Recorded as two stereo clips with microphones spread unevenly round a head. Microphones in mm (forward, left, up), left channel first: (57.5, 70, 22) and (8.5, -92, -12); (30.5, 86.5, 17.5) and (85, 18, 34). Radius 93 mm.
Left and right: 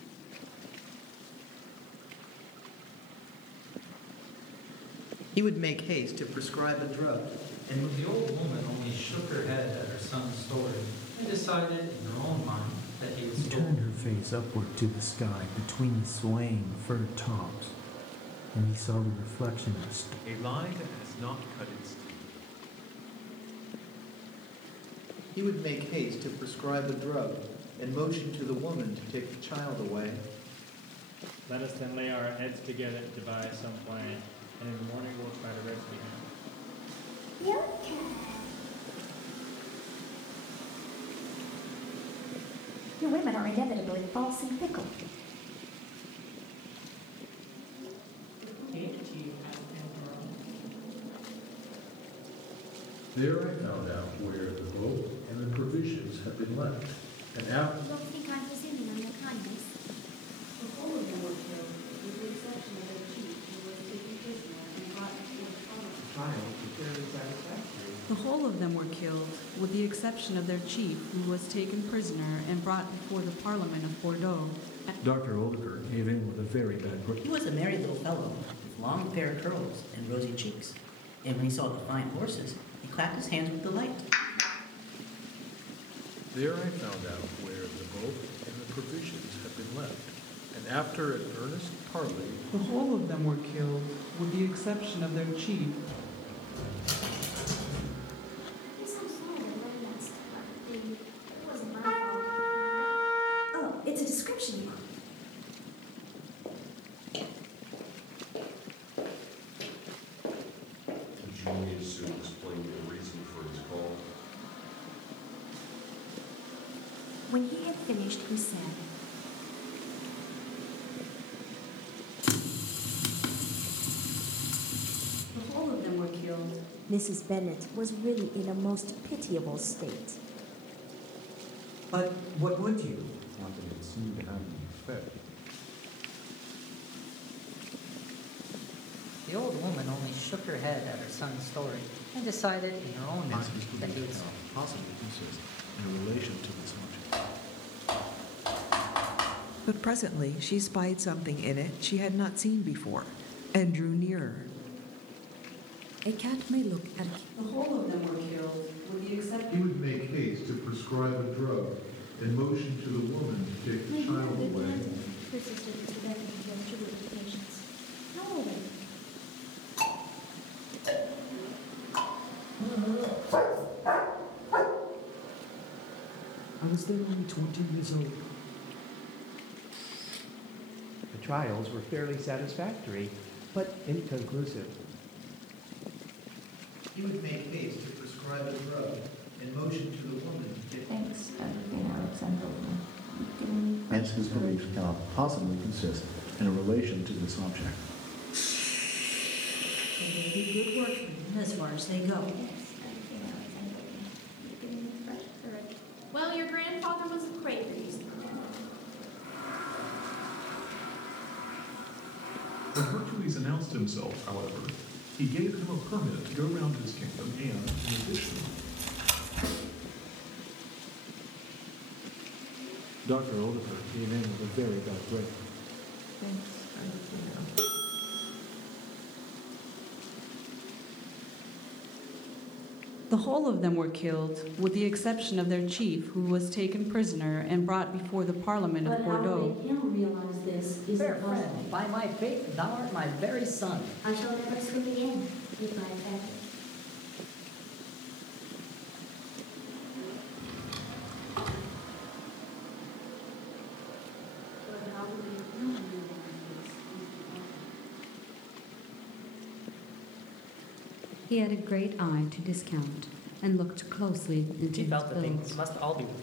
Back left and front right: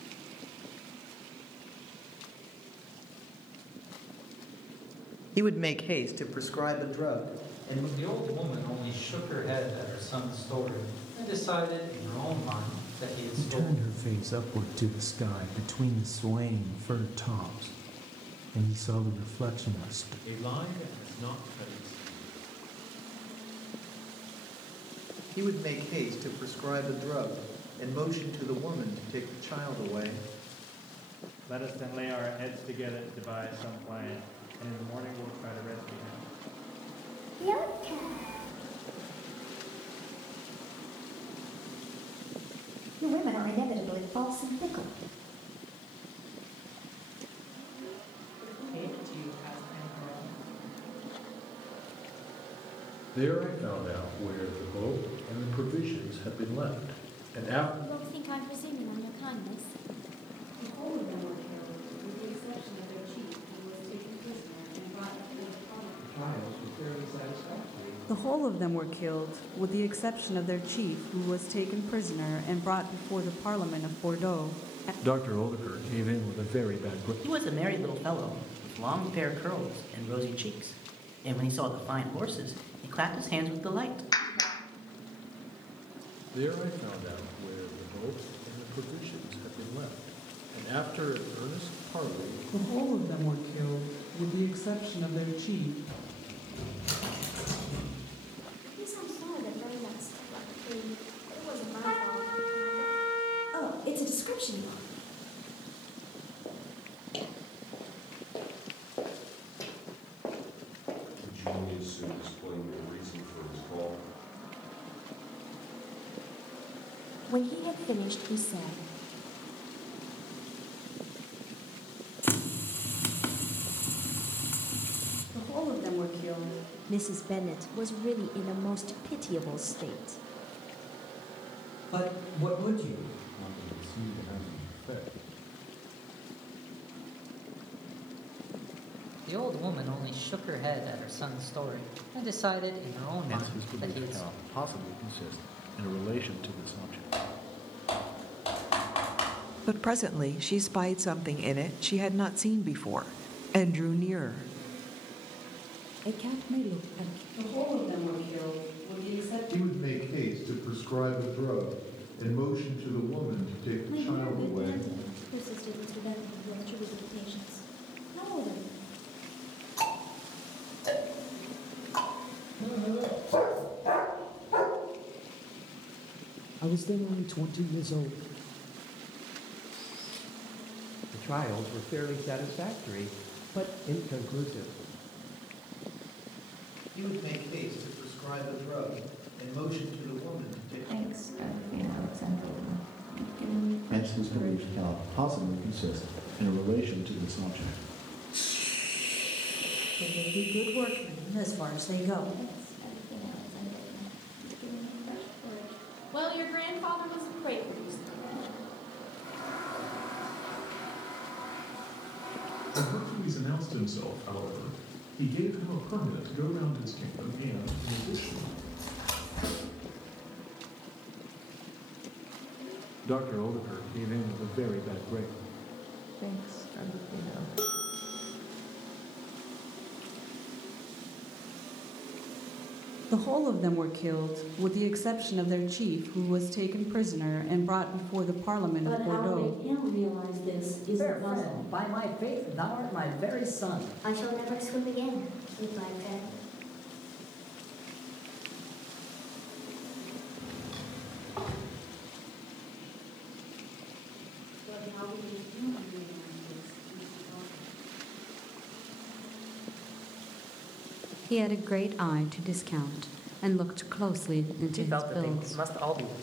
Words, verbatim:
He would make haste to prescribe a drug. And the old woman only shook her head at her son's story and decided in her own mind that he had stolen. She turned her face upward to the sky between the swaying fir tops, and he saw the reflection of a lie that has not cut its. He would make haste to prescribe a drug and motion to the woman to take the child away. Let us then lay our heads together to devise some plan, and in the morning we'll try to rescue him. Your turn. You women are inevitably false and fickle. There I found out where the boat and the provisions had been left. And after... You don't think I'm presuming on your kindness? The whole of the hotel, with the exception of their chief, who was taken prisoner and brought to the trial to fairly satisfactory. The whole of them were killed, with the exception of their chief, who was taken prisoner and brought before the Parliament of Bordeaux. Doctor Oliver came in with a very bad brook. He was a merry little fellow, with long fair curls and rosy cheeks. And when he saw the fine horses, he clapped his hands with delight. There I found out where the boat and the provisions had been left, and after an earnest parley... The whole of them were killed, with the exception of their chief. Yes, I'm sorry that none of that stuff like the food. It wasn't my fault. Oh, it's a description book. Genius soon explained the reason for his call. When he had finished, he said, the whole of them were killed. Missus Bennet was really in a most pitiable state. But what would you? Nothing to see and how you expect. The old woman only shook her head at her son's story and decided in her own mind that he was possibly consist in a relation to this object. But presently she spied something in it she had not seen before, and drew nearer. A cat may look at it. The whole of them were killed, with the exception... He would make haste to prescribe a drug and motion to the woman to take the child away. Persisted in the benefit of your attributed patients. How old are you? I was then only twenty years old. The trials were fairly satisfactory, but inconclusive. He would make haste to prescribe a drug and motion to the woman to take... Thanks, Alexander. Manson's belief cannot possibly consist in a relation to this object. They may be good workmen as far as they go. Well, your grandfather was a great reason. When Hercules announced himself, however, he gave him a permit to go around his kingdom and, in addition, Doctor Oliver came in with a very bad breath. Thanks, I'm looking now. The whole of them were killed, with the exception of their chief, who was taken prisoner and brought before the Parliament of Bordeaux. But how did him realize this? Is Fair friend, by my faith, thou art my very son. I shall never swim again, replied Fanny. But how did him realize this? He had a great eye to discount, and looked closely into his bills. She felt that they must all be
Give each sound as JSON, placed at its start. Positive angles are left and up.
{"t": 5.4, "sound": "a man speaking", "azimuth_deg": 10, "distance_m": 0.6}
{"t": 8.0, "sound": "a man speaking", "azimuth_deg": 90, "distance_m": 4.0}
{"t": 13.4, "sound": "a man speaking", "azimuth_deg": -15, "distance_m": 0.5}
{"t": 20.2, "sound": "a man speaking", "azimuth_deg": 165, "distance_m": 0.9}
{"t": 25.4, "sound": "a man speaking", "azimuth_deg": 5, "distance_m": 1.6}
{"t": 31.5, "sound": "a man speaking", "azimuth_deg": -155, "distance_m": 0.7}
{"t": 37.4, "sound": "a child speaking", "azimuth_deg": 20, "distance_m": 1.8}
{"t": 43.0, "sound": "a woman speaking", "azimuth_deg": -10, "distance_m": 1.4}
{"t": 48.4, "sound": "a woman speaking", "azimuth_deg": 70, "distance_m": 4.0}
{"t": 53.1, "sound": "a man speaking", "azimuth_deg": 50, "distance_m": 1.6}
{"t": 57.8, "sound": "a woman speaking", "azimuth_deg": 125, "distance_m": 1.0}
{"t": 60.6, "sound": "a woman speaking", "azimuth_deg": 155, "distance_m": 4.0}
{"t": 66.0, "sound": "a man speaking", "azimuth_deg": 180, "distance_m": 1.7}
{"t": 68.1, "sound": "a woman speaking", "azimuth_deg": 75, "distance_m": 0.6}
{"t": 75.0, "sound": "a man speaking", "azimuth_deg": 45, "distance_m": 0.8}
{"t": 77.2, "sound": "a man speaking", "azimuth_deg": 30, "distance_m": 1.5}
{"t": 84.1, "sound": "a clap", "azimuth_deg": 80, "distance_m": 0.9}
{"t": 86.3, "sound": "a man speaking", "azimuth_deg": -25, "distance_m": 1.1}
{"t": 92.5, "sound": "a woman speaking", "azimuth_deg": 175, "distance_m": 1.2}
{"t": 95.9, "sound": "a cupboard door", "azimuth_deg": 140, "distance_m": 5.5}
{"t": 98.6, "sound": "a woman speaking", "azimuth_deg": 70, "distance_m": 5.0}
{"t": 101.8, "sound": "a trumpet", "azimuth_deg": 160, "distance_m": 3.5}
{"t": 103.5, "sound": "a woman speaking", "azimuth_deg": 120, "distance_m": 1.7}
{"t": 106.5, "sound": "footsteps", "azimuth_deg": 140, "distance_m": 1.7}
{"t": 111.2, "sound": "a man speaking", "azimuth_deg": 160, "distance_m": 3.0}
{"t": 117.3, "sound": "a woman speaking", "azimuth_deg": 90, "distance_m": 1.0}
{"t": 122.2, "sound": "a running tap", "azimuth_deg": 60, "distance_m": 1.1}
{"t": 125.3, "sound": "a woman speaking", "azimuth_deg": 75, "distance_m": 2.5}
{"t": 126.9, "sound": "a woman speaking", "azimuth_deg": -150, "distance_m": 0.5}
{"t": 131.9, "sound": "a man speaking", "azimuth_deg": 175, "distance_m": 1.8}
{"t": 133.4, "sound": "a man speaking", "azimuth_deg": 180, "distance_m": 0.9}
{"t": 139.3, "sound": "a man speaking", "azimuth_deg": -5, "distance_m": 1.1}
{"t": 143.3, "sound": "a man speaking", "azimuth_deg": 60, "distance_m": 1.0}
{"t": 147.1, "sound": "typing on a keyboard", "azimuth_deg": 145, "distance_m": 2.0}
{"t": 149.7, "sound": "a woman speaking", "azimuth_deg": 35, "distance_m": 0.5}
{"t": 156.1, "sound": "a woman speaking", "azimuth_deg": -95, "distance_m": 0.5}
{"t": 157.4, "sound": "a woman speaking", "azimuth_deg": 125, "distance_m": 5.5}
{"t": 159.5, "sound": "a man speaking", "azimuth_deg": 90, "distance_m": 2.0}
{"t": 163.9, "sound": "a woman speaking", "azimuth_deg": 140, "distance_m": 1.4}
{"t": 169.8, "sound": "ticking", "azimuth_deg": 75, "distance_m": 3.5}
{"t": 172.6, "sound": "a dog barking", "azimuth_deg": 145, "distance_m": 2.5}
{"t": 176.6, "sound": "a man speaking", "azimuth_deg": 90, "distance_m": 0.6}
{"t": 179.6, "sound": "a camera shutter", "azimuth_deg": 170, "distance_m": 3.5}
{"t": 181.1, "sound": "a man speaking", "azimuth_deg": 180, "distance_m": 0.6}
{"t": 186.9, "sound": "a man speaking", "azimuth_deg": 95, "distance_m": 4.0}
{"t": 190.9, "sound": "a woman speaking", "azimuth_deg": -45, "distance_m": 1.7}
{"t": 193.9, "sound": "a man speaking", "azimuth_deg": -35, "distance_m": 0.9}
{"t": 198.3, "sound": "a hiss", "azimuth_deg": 110, "distance_m": 2.0}
{"t": 200.0, "sound": "a woman speaking", "azimuth_deg": 80, "distance_m": 1.9}
{"t": 202.4, "sound": "a woman speaking", "azimuth_deg": 125, "distance_m": 1.8}
{"t": 206.1, "sound": "a woman speaking", "azimuth_deg": 100, "distance_m": 2.0}
{"t": 208.1, "sound": "a toilet flushing", "azimuth_deg": 70, "distance_m": 4.0}
{"t": 212.8, "sound": "a man speaking", "azimuth_deg": 175, "distance_m": 1.5}
{"t": 217.7, "sound": "sawing", "azimuth_deg": -165, "distance_m": 1.1}
{"t": 219.4, "sound": "a snare drum", "azimuth_deg": 150, "distance_m": 1.6}
{"t": 223.1, "sound": "a man speaking", "azimuth_deg": -155, "distance_m": 0.8}
{"t": 226.2, "sound": "a woman speaking", "azimuth_deg": 85, "distance_m": 0.9}
{"t": 227.6, "sound": "a bell", "azimuth_deg": -170, "distance_m": 1.1}
{"t": 233.1, "sound": "a woman speaking", "azimuth_deg": -55, "distance_m": 0.7}
{"t": 238.8, "sound": "a woman speaking", "azimuth_deg": 150, "distance_m": 4.5}
{"t": 241.0, "sound": "a man speaking", "azimuth_deg": 175, "distance_m": 1.2}
{"t": 244.0, "sound": "a woman speaking", "azimuth_deg": 65, "distance_m": 4.0}
{"t": 250.4, "sound": "a drawer", "azimuth_deg": -135, "distance_m": 1.3}
{"t": 254.7, "sound": "a woman speaking", "azimuth_deg": 160, "distance_m": 3.0}
{"t": 261.3, "sound": "a woman speaking", "azimuth_deg": 55, "distance_m": 0.6}
{"t": 264.8, "sound": "a man speaking", "azimuth_deg": 15, "distance_m": 1.3}